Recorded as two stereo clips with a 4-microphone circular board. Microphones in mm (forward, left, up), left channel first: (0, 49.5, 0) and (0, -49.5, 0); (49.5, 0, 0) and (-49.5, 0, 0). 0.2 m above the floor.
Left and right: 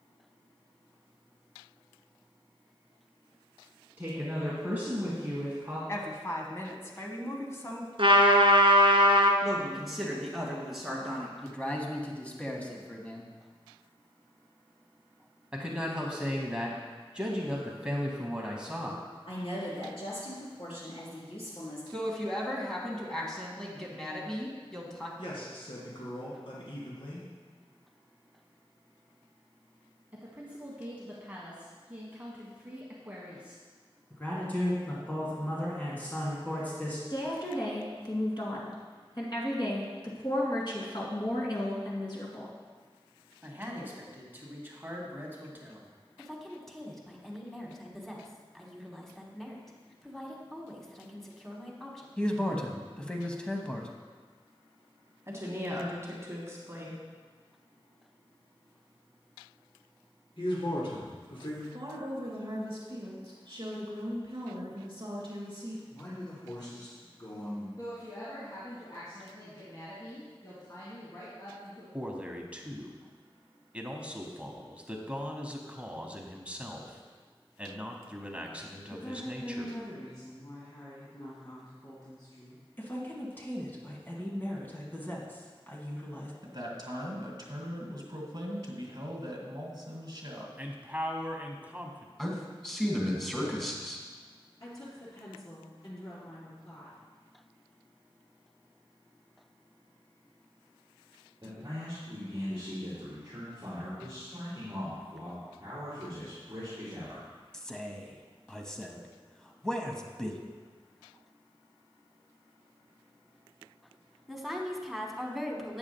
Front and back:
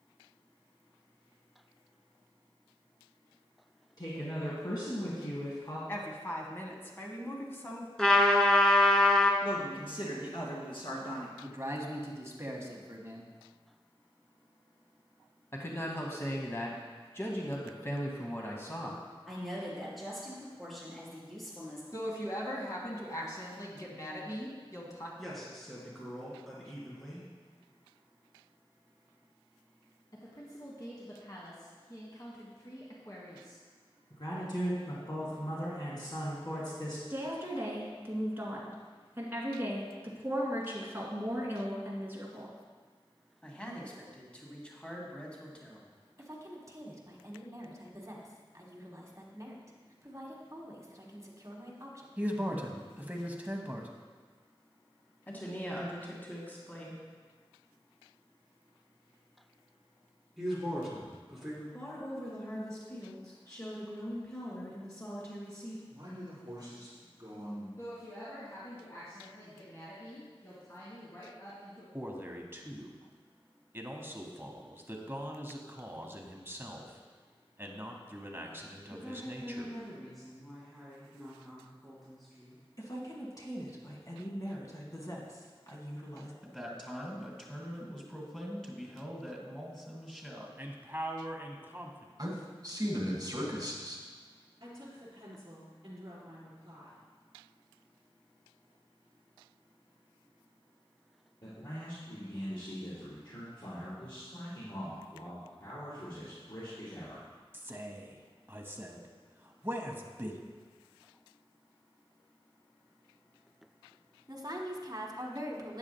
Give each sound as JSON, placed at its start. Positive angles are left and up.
{"t": 4.0, "sound": "a woman speaking", "azimuth_deg": -25, "distance_m": 1.7}
{"t": 5.9, "sound": "a woman speaking", "azimuth_deg": 50, "distance_m": 1.4}
{"t": 8.0, "sound": "a trumpet", "azimuth_deg": -85, "distance_m": 1.0}
{"t": 9.4, "sound": "a man speaking", "azimuth_deg": -5, "distance_m": 2.5}
{"t": 11.4, "sound": "a man speaking", "azimuth_deg": 150, "distance_m": 1.4}
{"t": 15.5, "sound": "a man speaking", "azimuth_deg": -20, "distance_m": 1.1}
{"t": 19.3, "sound": "a woman speaking", "azimuth_deg": 90, "distance_m": 3.5}
{"t": 21.9, "sound": "a woman speaking", "azimuth_deg": 10, "distance_m": 1.9}
{"t": 25.2, "sound": "a man speaking", "azimuth_deg": 85, "distance_m": 2.5}
{"t": 30.1, "sound": "a woman speaking", "azimuth_deg": -25, "distance_m": 1.3}
{"t": 34.1, "sound": "a man speaking", "azimuth_deg": 20, "distance_m": 2.5}
{"t": 37.1, "sound": "a woman speaking", "azimuth_deg": 115, "distance_m": 2.5}
{"t": 43.4, "sound": "a man speaking", "azimuth_deg": -60, "distance_m": 1.6}
{"t": 46.2, "sound": "a woman speaking", "azimuth_deg": 175, "distance_m": 1.5}
{"t": 52.2, "sound": "a man speaking", "azimuth_deg": 150, "distance_m": 1.0}
{"t": 55.3, "sound": "a woman speaking", "azimuth_deg": -55, "distance_m": 1.6}
{"t": 60.4, "sound": "a man speaking", "azimuth_deg": 95, "distance_m": 4.0}
{"t": 61.7, "sound": "a woman speaking", "azimuth_deg": -55, "distance_m": 2.5}
{"t": 65.9, "sound": "a man speaking", "azimuth_deg": 130, "distance_m": 4.5}
{"t": 67.8, "sound": "a woman speaking", "azimuth_deg": 50, "distance_m": 2.5}
{"t": 71.9, "sound": "a man speaking", "azimuth_deg": -150, "distance_m": 1.0}
{"t": 78.9, "sound": "a woman speaking", "azimuth_deg": 85, "distance_m": 2.0}
{"t": 82.8, "sound": "a woman speaking", "azimuth_deg": 30, "distance_m": 1.9}
{"t": 86.4, "sound": "a man speaking", "azimuth_deg": -85, "distance_m": 1.7}
{"t": 90.6, "sound": "a man speaking", "azimuth_deg": -140, "distance_m": 1.0}
{"t": 92.2, "sound": "a man speaking", "azimuth_deg": 175, "distance_m": 1.8}
{"t": 94.6, "sound": "a woman speaking", "azimuth_deg": 130, "distance_m": 4.0}
{"t": 101.4, "sound": "a man speaking", "azimuth_deg": -35, "distance_m": 4.5}
{"t": 107.5, "sound": "a man speaking", "azimuth_deg": 160, "distance_m": 1.0}
{"t": 114.3, "sound": "a woman speaking", "azimuth_deg": 180, "distance_m": 1.3}